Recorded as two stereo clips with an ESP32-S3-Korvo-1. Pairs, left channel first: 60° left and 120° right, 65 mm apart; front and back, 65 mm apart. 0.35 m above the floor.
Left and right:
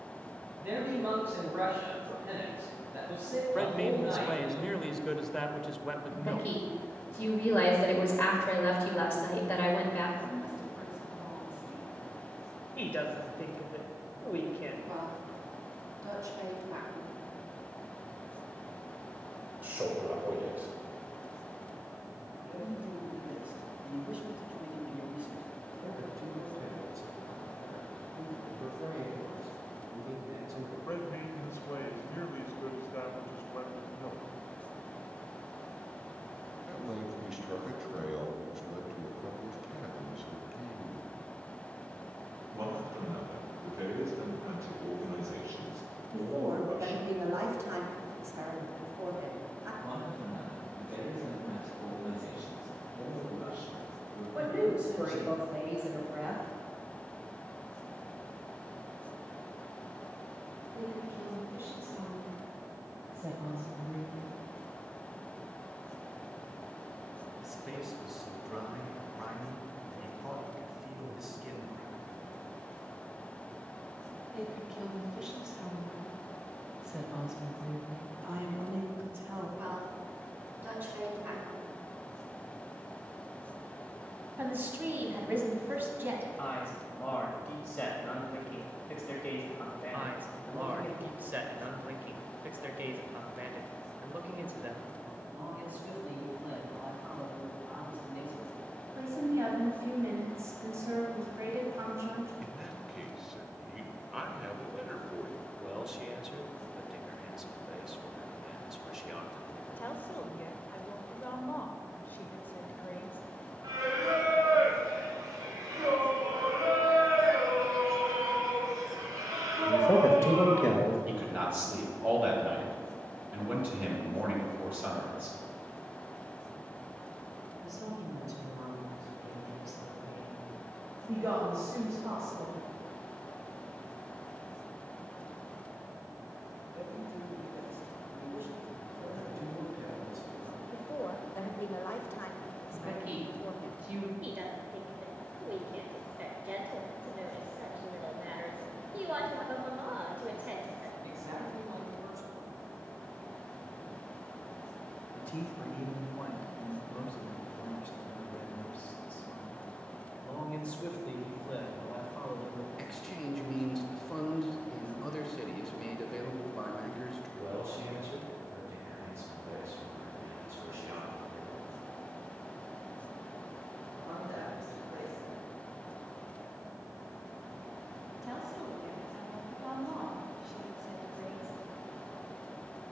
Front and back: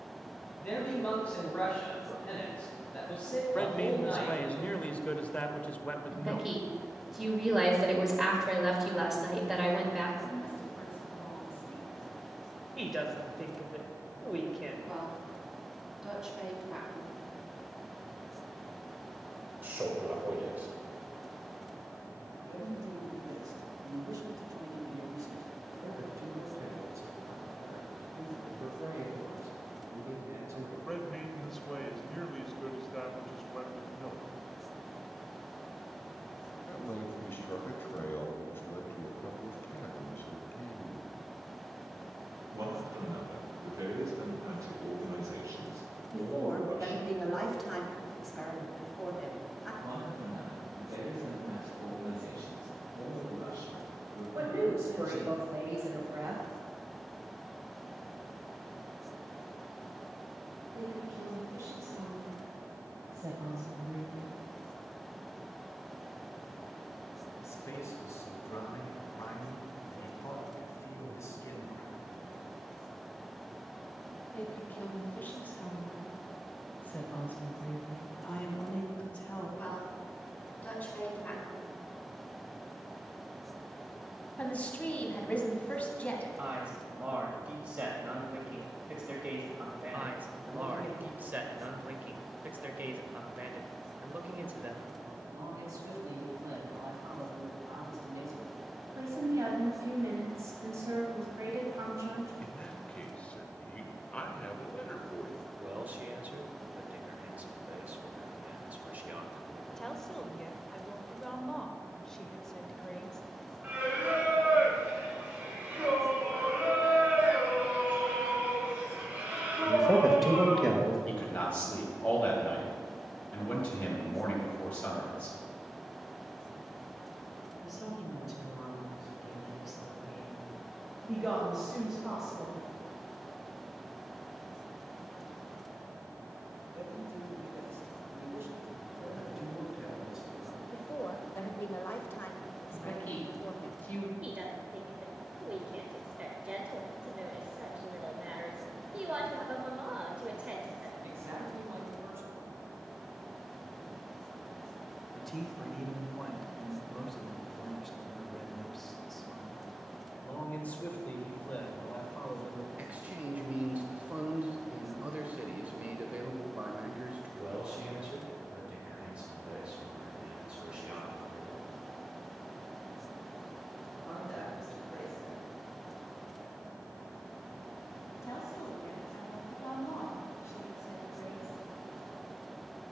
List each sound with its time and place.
0.6 s a man speaking: 70° right, 1.9 m
3.5 s a man speaking: 10° right, 0.9 m
6.1 s a woman speaking: 105° left, 1.5 m
10.2 s a woman speaking: 50° right, 3 m
12.8 s a woman speaking: 95° left, 1.2 m
14.9 s a woman speaking: 100° right, 2.5 m
19.6 s a man speaking: 155° right, 1.4 m
22.4 s a man speaking: 170° left, 2.5 m
25.6 s a man speaking: 145° right, 3.5 m
30.9 s a man speaking: 85° left, 1.0 m
36.7 s a man speaking: 40° right, 1.4 m
42.5 s a man speaking: 155° right, 4 m
46.1 s a woman speaking: 90° right, 2.5 m
49.8 s a man speaking: 175° left, 3.5 m
54.3 s a woman speaking: 170° left, 1.8 m
60.7 s a woman speaking: 165° right, 1.5 m
67.4 s a man speaking: 35° right, 2.5 m
74.3 s a woman speaking: 45° right, 1.8 m
78.2 s a woman speaking: 70° right, 2.5 m
79.6 s a woman speaking: 65° right, 4 m
84.4 s a woman speaking: 65° right, 2.0 m
86.4 s a man speaking: 130° left, 1.4 m
89.9 s a man speaking: 150° right, 1.3 m
95.3 s a man speaking: straight behind, 3.5 m
99.0 s a woman speaking: 150° right, 1.9 m
102.4 s a man speaking: 45° right, 1.2 m
105.6 s a man speaking: 170° left, 1.3 m
109.8 s a woman speaking: 75° left, 0.9 m
113.6 s singing: 115° right, 2.5 m
119.7 s a man speaking: 90° left, 1.1 m
121.1 s a man speaking: 65° right, 2.5 m
127.6 s a woman speaking: 90° right, 4 m
131.1 s a woman speaking: 100° right, 2 m
136.7 s a man speaking: 150° right, 1.9 m
138.8 s a man speaking: 100° right, 4.5 m
140.7 s a woman speaking: 30° left, 1.1 m
142.7 s a woman speaking: 65° right, 3.5 m
144.2 s a woman speaking: 140° right, 1.2 m
151.0 s a man speaking: 135° right, 2.5 m
155.1 s a man speaking: 85° left, 1.1 m
160.2 s a man speaking: 20° left, 1.5 m
162.8 s a man speaking: 140° left, 1.0 m
167.4 s a man speaking: 115° right, 1.9 m
173.9 s a man speaking: 95° right, 4.5 m
178.2 s a woman speaking: 35° right, 2.5 m